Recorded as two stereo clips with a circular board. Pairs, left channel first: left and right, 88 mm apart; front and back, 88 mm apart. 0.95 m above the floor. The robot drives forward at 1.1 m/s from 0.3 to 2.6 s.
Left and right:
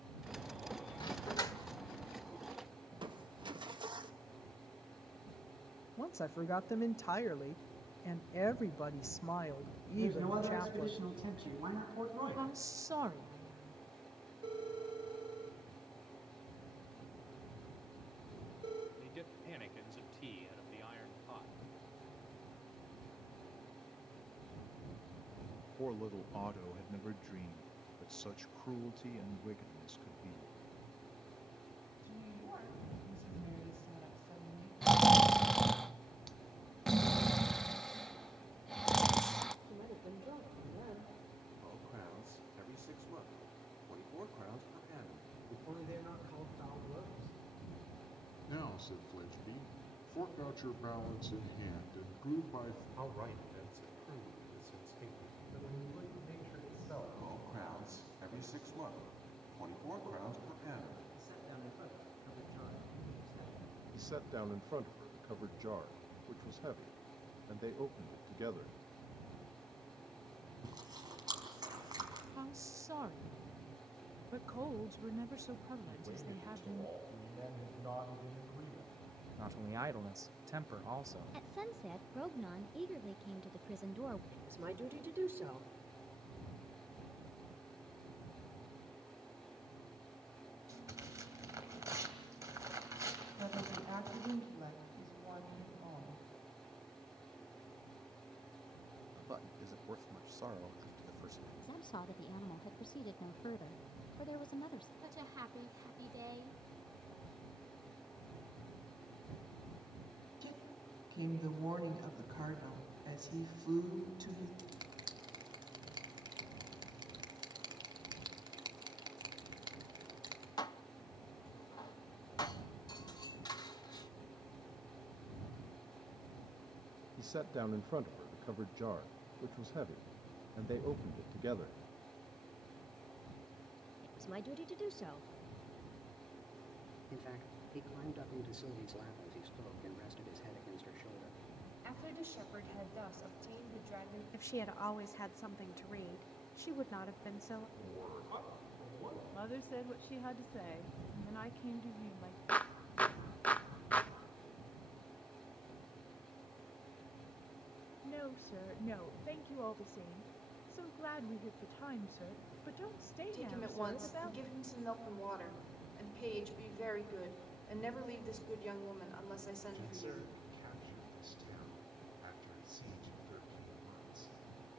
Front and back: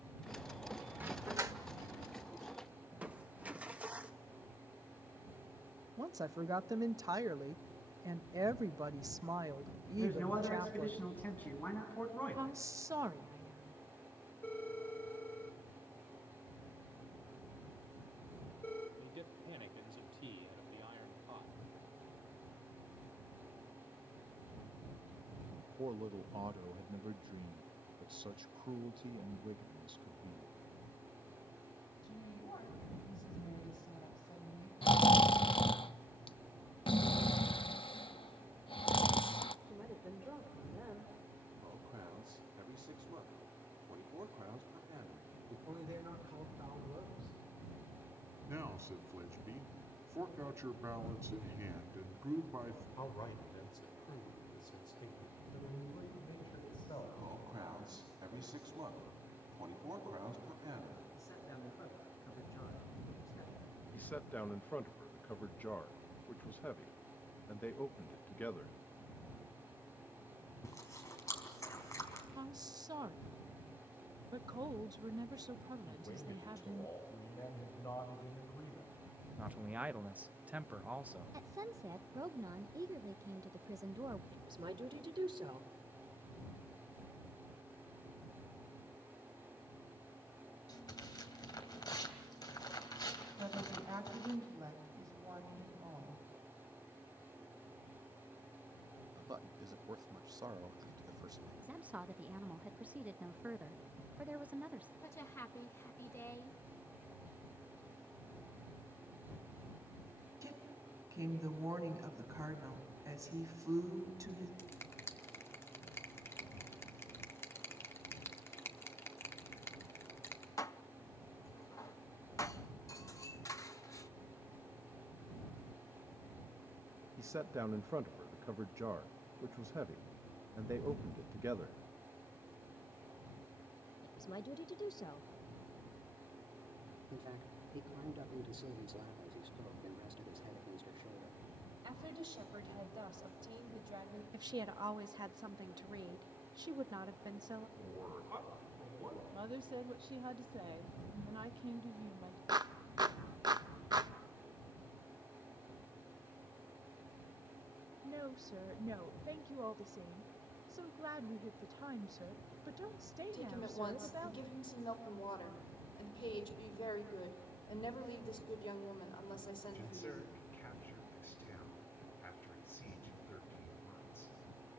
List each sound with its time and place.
1.0 s a dog barking: 115° left, 1.1 m; by 1.5 s 135° left, 1.5 m
2.9 s crushing: 105° right, 0.9 m
6.0 s a woman speaking: 140° left, 0.8 m
9.9 s a man speaking: 70° right, 7 m
12.4 s a woman speaking: 135° right, 1.0 m
14.4 s a phone ringing: 65° right, 3 m
19.0 s a man speaking: straight behind, 1.7 m
25.8 s a man speaking: 170° left, 0.8 m
32.0 s a woman speaking: 30° right, 6 m
34.8 s snoring: 5° left, 0.7 m
39.6 s a woman speaking: 110° right, 3 m
41.6 s a man speaking: 150° right, 2 m
45.7 s a man speaking: 140° right, 3.5 m
48.5 s a man speaking: 125° left, 1.9 m
53.0 s a man speaking: 30° right, 3 m
55.5 s a man speaking: 15° left, 4.5 m
57.2 s a man speaking: 145° right, 7 m
61.1 s a man speaking: 50° right, 8 m
63.9 s a man speaking: 65° right, 0.9 m
70.6 s chewing: 50° right, 4.5 m
72.3 s a woman speaking: 145° right, 0.7 m
75.9 s a man speaking: 45° right, 5.5 m
79.4 s a man speaking: 115° right, 0.6 m
81.3 s a woman speaking: 175° right, 0.7 m
84.3 s a woman speaking: 155° right, 2.5 m
90.7 s tearing paper: 40° right, 2.5 m
93.4 s a woman speaking: 130° right, 7 m
99.2 s a man speaking: 140° right, 0.8 m
101.6 s a woman speaking: 110° left, 0.6 m
105.0 s a woman speaking: 55° right, 1.5 m
110.4 s a woman speaking: 130° right, 6 m
114.6 s a finger snap: 60° right, 2.0 m
120.6 s dishes clattering: 50° left, 0.6 m
127.2 s a man speaking: 125° right, 0.6 m
134.0 s a woman speaking: 5° left, 0.6 m
137.1 s a man speaking: 170° right, 2.5 m
141.8 s a woman speaking: 155° right, 4.5 m
144.3 s a woman speaking: 145° left, 1.0 m
147.8 s a man speaking: 120° right, 7.5 m
149.3 s a woman speaking: 160° left, 1.0 m
152.5 s a clap: 160° left, 0.7 m
158.0 s a woman speaking: 145° left, 0.7 m
163.3 s a woman speaking: 10° left, 3.5 m
169.7 s a man speaking: 65° right, 4 m